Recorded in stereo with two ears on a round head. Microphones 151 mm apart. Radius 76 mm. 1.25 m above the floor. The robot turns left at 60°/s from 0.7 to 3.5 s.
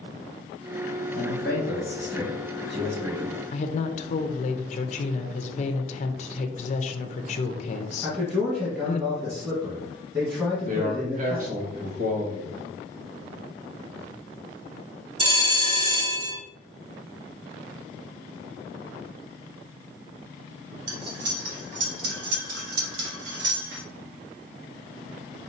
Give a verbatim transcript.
My favorite sister. She was pretty. I had not told Lady Georgina of his vain attempt to take possession of her jewel case. After George had gotten off the slipper, they tried to they put it in the excellent in quality.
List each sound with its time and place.
1.1 s a man speaking: 75° left, 2.0 m; by 3.4 s 60° right, 2.0 m
3.5 s a woman speaking: 40° left (ahead or behind), 0.6 m
8.0 s a man speaking: 20° right (ahead or behind), 1.3 m
10.7 s a man speaking: 50° right (ahead or behind), 1.9 m
15.2 s a bell: 30° right (ahead or behind), 1.0 m
20.9 s cutlery clinking: 75° right (ahead or behind), 1.2 m